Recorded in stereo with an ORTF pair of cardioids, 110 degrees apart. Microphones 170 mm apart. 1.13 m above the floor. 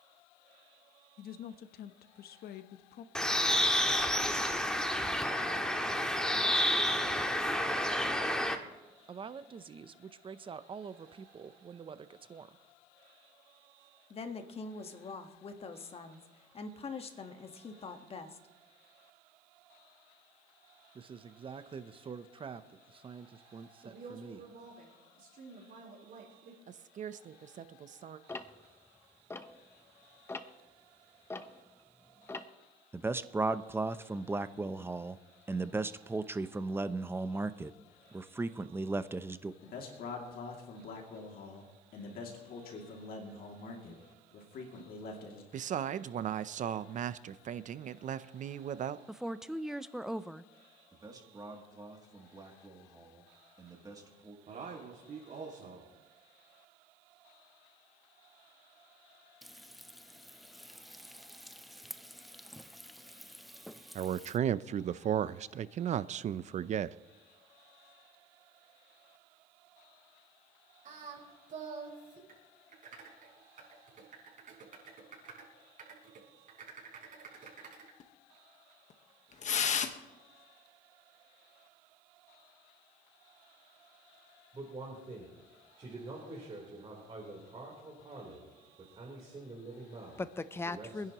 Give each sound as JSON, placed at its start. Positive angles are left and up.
{"t": 1.2, "sound": "a woman speaking", "azimuth_deg": 65, "distance_m": 1.0}
{"t": 3.1, "sound": "a bird", "azimuth_deg": 5, "distance_m": 1.4}
{"t": 9.1, "sound": "a woman speaking", "azimuth_deg": -30, "distance_m": 0.7}
{"t": 14.1, "sound": "a woman speaking", "azimuth_deg": 35, "distance_m": 1.6}
{"t": 20.9, "sound": "a man speaking", "azimuth_deg": -35, "distance_m": 0.8}
{"t": 23.8, "sound": "a woman speaking", "azimuth_deg": -60, "distance_m": 4.0}
{"t": 26.7, "sound": "a woman speaking", "azimuth_deg": -50, "distance_m": 0.9}
{"t": 28.3, "sound": "ticking", "azimuth_deg": 15, "distance_m": 0.8}
{"t": 32.9, "sound": "a man speaking", "azimuth_deg": -15, "distance_m": 0.7}
{"t": 39.6, "sound": "a man speaking", "azimuth_deg": 60, "distance_m": 2.5}
{"t": 45.5, "sound": "a man speaking", "azimuth_deg": -50, "distance_m": 0.7}
{"t": 49.1, "sound": "a woman speaking", "azimuth_deg": -5, "distance_m": 0.6}
{"t": 50.9, "sound": "a man speaking", "azimuth_deg": -25, "distance_m": 2.5}
{"t": 54.5, "sound": "a man speaking", "azimuth_deg": -45, "distance_m": 2.5}
{"t": 59.4, "sound": "frying", "azimuth_deg": 0, "distance_m": 0.5}
{"t": 64.0, "sound": "a man speaking", "azimuth_deg": -45, "distance_m": 0.5}
{"t": 70.8, "sound": "singing", "azimuth_deg": -50, "distance_m": 5.0}
{"t": 72.3, "sound": "typing on a keyboard", "azimuth_deg": -50, "distance_m": 4.5}
{"t": 78.0, "sound": "a splash", "azimuth_deg": 45, "distance_m": 1.3}
{"t": 84.5, "sound": "a man speaking", "azimuth_deg": -30, "distance_m": 4.0}
{"t": 90.2, "sound": "a woman speaking", "azimuth_deg": 15, "distance_m": 0.8}